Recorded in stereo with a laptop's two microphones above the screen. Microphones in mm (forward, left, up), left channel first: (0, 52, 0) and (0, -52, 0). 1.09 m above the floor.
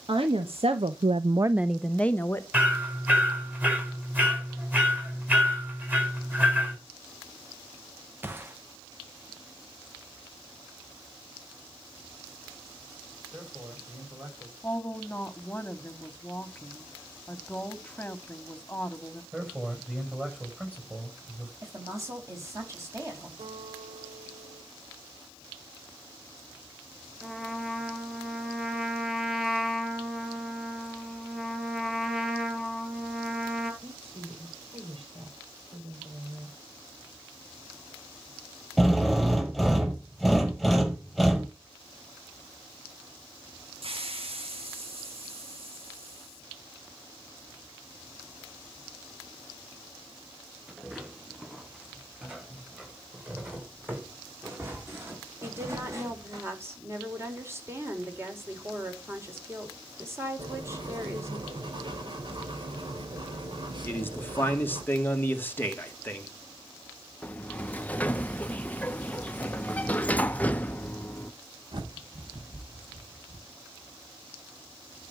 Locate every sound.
0.1 s a woman speaking: 60° right (ahead or behind), 1.6 m; by 2.4 s 20° left (ahead or behind), 1.4 m
2.5 s hammering: 20° right (ahead or behind), 7 m
8.2 s a gunshot: 20° right (ahead or behind), 1.2 m
13.3 s a man speaking: 25° right (ahead or behind), 6 m
14.6 s a woman speaking: 15° left (ahead or behind), 2.0 m
19.3 s a man speaking: 15° right (ahead or behind), 6 m
21.6 s a woman speaking: 30° right (ahead or behind), 5.5 m
23.4 s a guitar: 65° right (ahead or behind), 4.5 m
27.2 s a trumpet: 5° right (ahead or behind), 5.5 m
33.8 s a woman speaking: 65° right (ahead or behind), 3.5 m
38.8 s a drill: centre (ahead or behind), 5.5 m
43.8 s a hiss: 65° right (ahead or behind), 1.9 m
50.7 s footsteps: 5° right (ahead or behind), 6.5 m; by 56.4 s 35° right (ahead or behind), 4.5 m
55.4 s a woman speaking: 25° right (ahead or behind), 4.5 m
60.4 s writing: 50° right (ahead or behind), 4 m
63.8 s a man speaking: 20° left (ahead or behind), 1.6 m
67.2 s a sliding door: 15° left (ahead or behind), 0.9 m
71.7 s a bird: 45° right (ahead or behind), 4.5 m